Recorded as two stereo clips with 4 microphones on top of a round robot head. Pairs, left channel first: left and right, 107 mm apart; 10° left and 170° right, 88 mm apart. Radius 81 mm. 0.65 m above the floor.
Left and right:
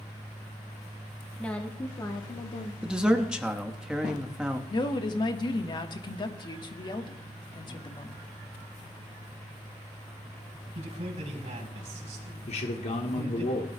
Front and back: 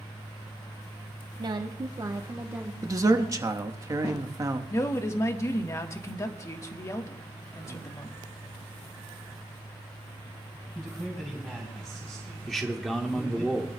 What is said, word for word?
None can fly from a gun. The deserted child carrying the fountain. No, it is my duty now to conduct you to the elder, answered the monk. You declared that he had a sister. You should have gone among the wolves.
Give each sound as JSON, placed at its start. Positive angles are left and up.
{"t": 1.4, "sound": "a woman speaking", "azimuth_deg": 170, "distance_m": 1.0}
{"t": 2.8, "sound": "a man speaking", "azimuth_deg": -170, "distance_m": 1.2}
{"t": 4.7, "sound": "a woman speaking", "azimuth_deg": 55, "distance_m": 1.4}
{"t": 10.8, "sound": "a man speaking", "azimuth_deg": -80, "distance_m": 4.0}
{"t": 12.5, "sound": "a man speaking", "azimuth_deg": 100, "distance_m": 1.5}